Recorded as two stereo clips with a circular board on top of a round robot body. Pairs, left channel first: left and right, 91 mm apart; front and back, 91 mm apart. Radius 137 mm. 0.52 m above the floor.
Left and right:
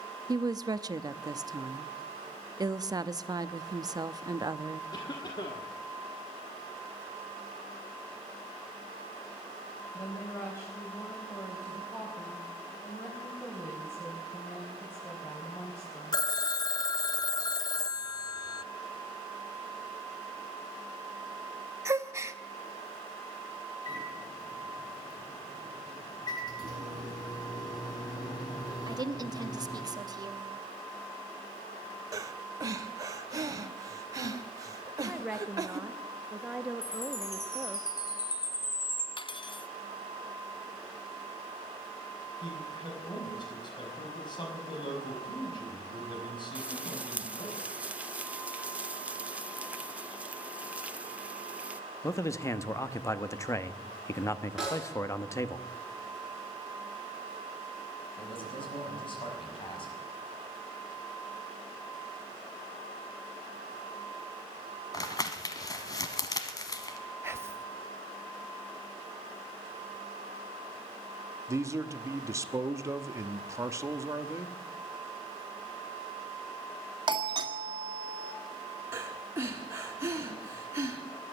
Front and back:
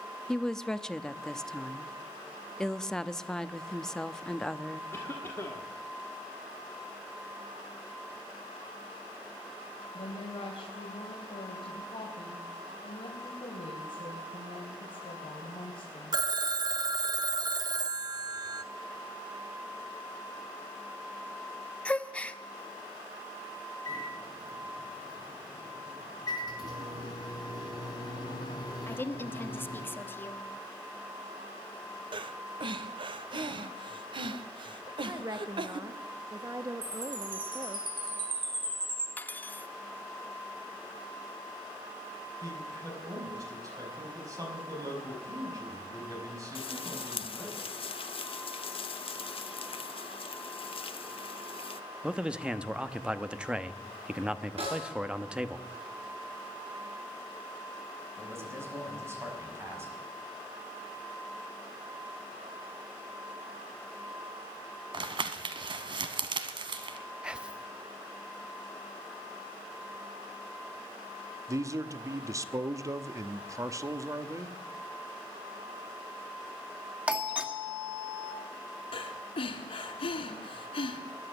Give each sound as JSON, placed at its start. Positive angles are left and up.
{"t": 0.3, "sound": "a woman speaking", "azimuth_deg": -80, "distance_m": 0.8}
{"t": 4.9, "sound": "a cough", "azimuth_deg": 60, "distance_m": 1.8}
{"t": 9.9, "sound": "a woman speaking", "azimuth_deg": 30, "distance_m": 3.5}
{"t": 16.1, "sound": "a phone ringing", "azimuth_deg": 135, "distance_m": 0.6}
{"t": 21.9, "sound": "a gasp", "azimuth_deg": -65, "distance_m": 1.0}
{"t": 23.9, "sound": "a microwave", "azimuth_deg": 45, "distance_m": 4.0}
{"t": 28.9, "sound": "a woman speaking", "azimuth_deg": -60, "distance_m": 1.2}
{"t": 32.1, "sound": "breathing", "azimuth_deg": -145, "distance_m": 0.8}
{"t": 35.0, "sound": "a woman speaking", "azimuth_deg": -160, "distance_m": 0.9}
{"t": 36.8, "sound": "a chime", "azimuth_deg": 140, "distance_m": 6.0}
{"t": 39.2, "sound": "cutlery clinking", "azimuth_deg": 70, "distance_m": 0.9}
{"t": 42.4, "sound": "a man speaking", "azimuth_deg": 125, "distance_m": 5.0}
{"t": 46.5, "sound": "frying", "azimuth_deg": -15, "distance_m": 0.9}
{"t": 52.0, "sound": "a man speaking", "azimuth_deg": 110, "distance_m": 1.0}
{"t": 54.6, "sound": "a snare drum", "azimuth_deg": -175, "distance_m": 7.0}
{"t": 58.2, "sound": "a man speaking", "azimuth_deg": 115, "distance_m": 5.5}
{"t": 64.9, "sound": "crumpling", "azimuth_deg": 140, "distance_m": 0.9}
{"t": 67.2, "sound": "whispering", "azimuth_deg": -110, "distance_m": 0.7}
{"t": 71.5, "sound": "a man speaking", "azimuth_deg": -140, "distance_m": 1.1}
{"t": 77.1, "sound": "a doorbell", "azimuth_deg": -105, "distance_m": 2.0}
{"t": 78.9, "sound": "breathing", "azimuth_deg": -25, "distance_m": 1.9}